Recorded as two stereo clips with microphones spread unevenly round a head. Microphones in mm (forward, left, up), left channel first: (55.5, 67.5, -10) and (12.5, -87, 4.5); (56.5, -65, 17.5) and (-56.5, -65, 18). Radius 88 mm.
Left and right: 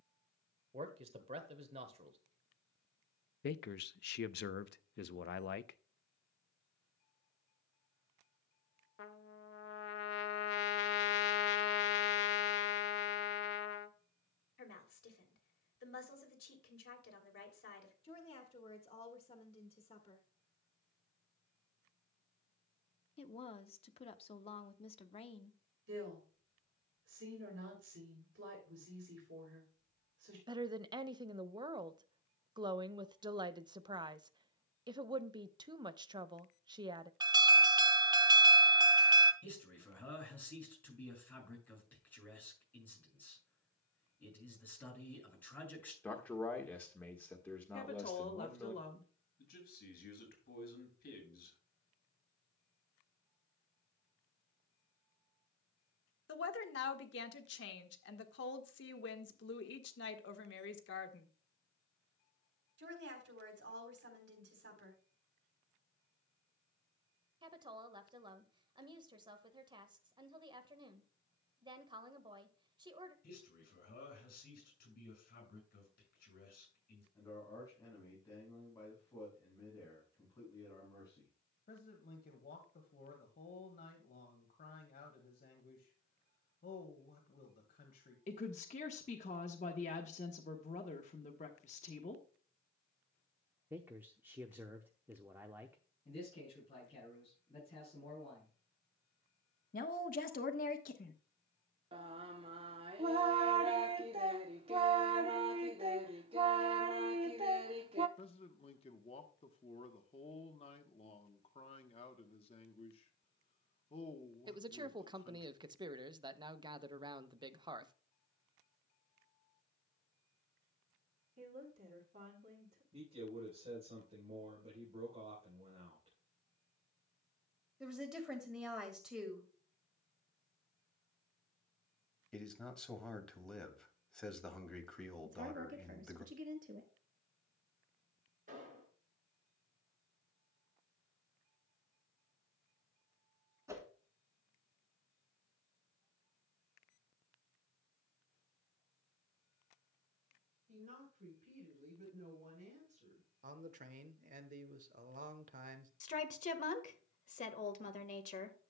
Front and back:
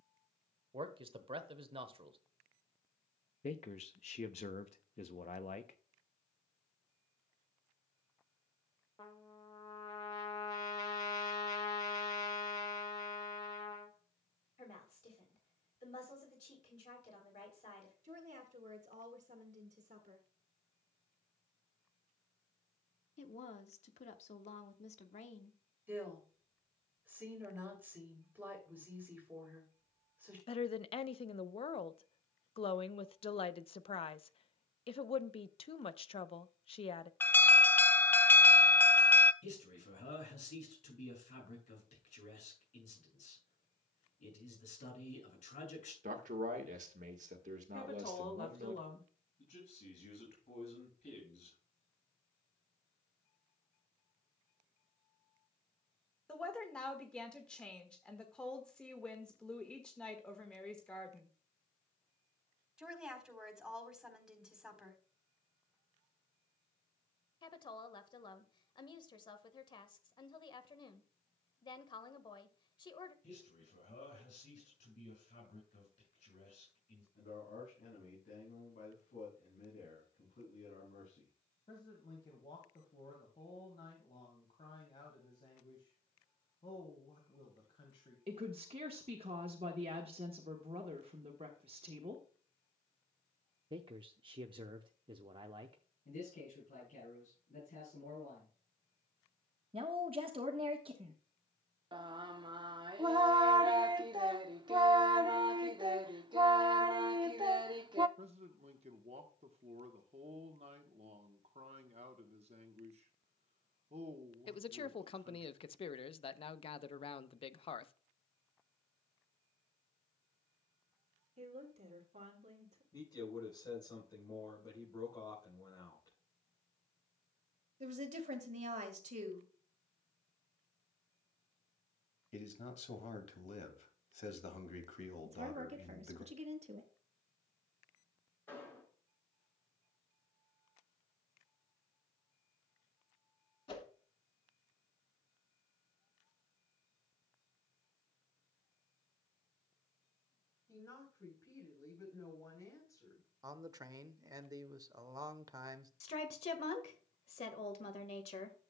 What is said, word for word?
Work is the breath of his nostrils. Bakers, she observed, is what I like. Her mouth stiffened. The muscles of the cheek contracted on the right side. Shortly afterwards, all were summoned into supper. It was to put up so long with Mister Vrain. Ill. Seen or not seen, flight was easy for her. So she... Better than anything in the world, glowing with delighted surprise. If it wouldn't be too much trouble, she added. History for her has ceased to be a fabric of picturesque incidents. It is the study of a tragic... Doctor Wright estimates that there's not Capitola less than left one alone. The gypsies use it to poison pigs. The weather now began to change, and the cold sea winds blew each night over Mary's garden. Shortly afterwards, all were summoned into supper. Capitola, left alone, amused herself with her tasks until the afternoon. Then, calling a boy, she ordered... History for her has ceased to be a fabric of picturesque... And our arch enemy dangling by the foot in midair, completely at our mercy. President Lincoln walked the floor the whole night long, crying out in his anguish, "Oh, what will the country..." It could scarce be caused by the absence of her brother from the breakfast table. Bakers, she observed, is what I like. In this case, replied Caderousse, let's have some more wine. No, just ordinary kitten. President Lincoln walked the floor the whole night long, crying out in his anguish, "Oh..." It was a cheerful company of conspirators that now gathered around the big hearth. He looked at her fondly. Bethia would have said something more, but he broke off and went out. There was a difference in the eyes, too. It is not so hard to live, says the hungry Creole it's daughter. Hard work at first. The... Once you get into it. He knocked repeatedly, but no one answered. On the train, and he was a long time. Striped chipmunk, said Old Mother Nature.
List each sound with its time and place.
0.7 s a man speaking: 160° right, 1.0 m
3.4 s a man speaking: 50° left, 0.5 m
9.0 s a trumpet: 70° left, 0.8 m
14.6 s a woman speaking: 50° left, 3.5 m
18.0 s a woman speaking: 135° left, 1.4 m
23.2 s a woman speaking: 25° left, 0.9 m
25.9 s a woman speaking: 105° right, 3 m
30.5 s a woman speaking: 40° right, 0.6 m
37.2 s an alarm: 55° right, 0.7 m
39.4 s a man speaking: 5° right, 6.5 m
46.0 s a man speaking: 155° left, 1.4 m
47.7 s a woman speaking: 30° left, 2.5 m
49.4 s a man speaking: 45° left, 7.5 m
56.3 s a woman speaking: 85° left, 1.3 m
62.8 s a woman speaking: 95° right, 4 m
67.4 s a woman speaking: 45° right, 1.4 m
73.2 s a man speaking: 45° left, 6.5 m
77.2 s a man speaking: 5° left, 5.5 m
81.7 s a man speaking: 50° left, 1.6 m
88.3 s a woman speaking: 125° left, 1.1 m
93.7 s a man speaking: 175° left, 0.7 m
96.0 s a man speaking: 15° left, 7 m
99.7 s a woman speaking: 120° left, 1.0 m
101.9 s singing: 155° right, 0.7 m
108.2 s a man speaking: 135° left, 0.9 m
114.5 s a man speaking: 40° right, 0.6 m
121.4 s a woman speaking: 160° right, 2.5 m
122.9 s a man speaking: 55° right, 4 m
127.8 s a woman speaking: 165° left, 1.6 m
132.3 s a man speaking: 10° right, 2 m
135.2 s a woman speaking: 155° right, 1.1 m
138.5 s an explosion: 70° right, 4 m
143.7 s a whoosh: 35° right, 2.5 m
150.7 s a woman speaking: 60° right, 4 m
153.4 s a man speaking: 135° right, 0.9 m
156.0 s a woman speaking: 40° left, 1.4 m